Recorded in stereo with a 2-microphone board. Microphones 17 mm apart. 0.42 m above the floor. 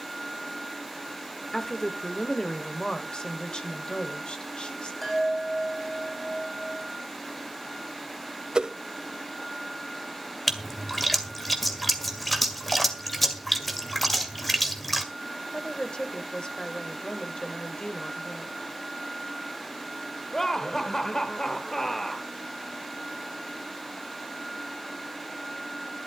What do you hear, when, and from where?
1.5 s a woman speaking: 30° left (ahead or behind), 1.3 m; by 4.9 s 60° left (ahead or behind), 2.5 m
5.0 s a chime: 20° left (ahead or behind), 5 m
8.6 s a whoosh: 60° right (ahead or behind), 1.2 m
10.5 s a splash: 10° left (ahead or behind), 1.9 m
15.5 s a woman speaking: 50° left (ahead or behind), 1.3 m
20.3 s laughter: 35° left (ahead or behind), 1.4 m